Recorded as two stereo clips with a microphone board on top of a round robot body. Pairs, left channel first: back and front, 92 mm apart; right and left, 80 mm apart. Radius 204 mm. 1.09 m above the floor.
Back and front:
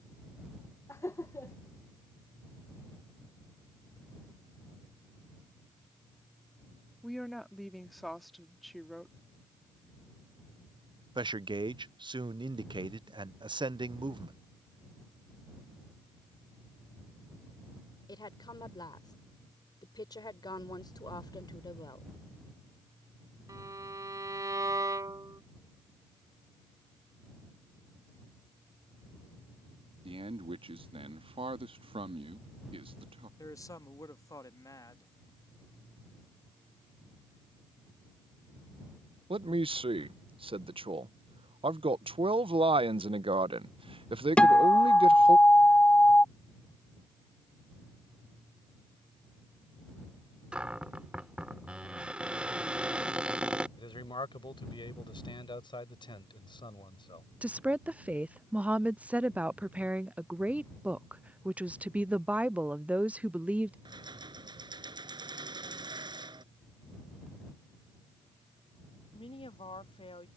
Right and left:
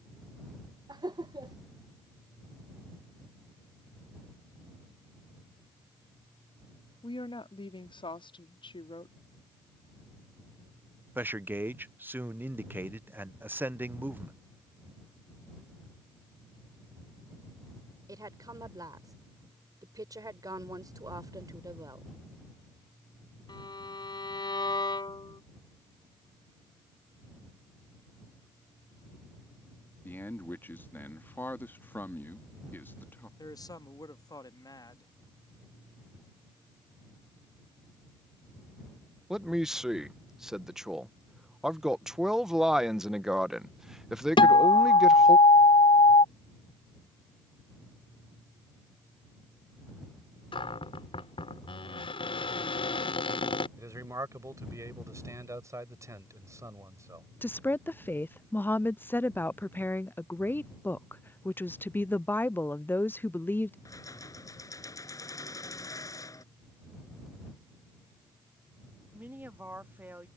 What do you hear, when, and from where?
0.9 s laughter: 120° left
7.0 s a woman speaking: 90° right
11.2 s a man speaking: 30° left
18.1 s a woman speaking: 135° left
23.5 s a violin: 55° right
30.0 s a man speaking: 20° right
33.4 s a man speaking: 125° right
39.3 s a man speaking: 5° left
44.4 s a guitar: 100° right
50.5 s a cupboard door: 80° right
53.8 s a man speaking: 145° left
57.4 s a woman speaking: 60° right
63.9 s keys jangling: 40° right
69.1 s a woman speaking: 160° left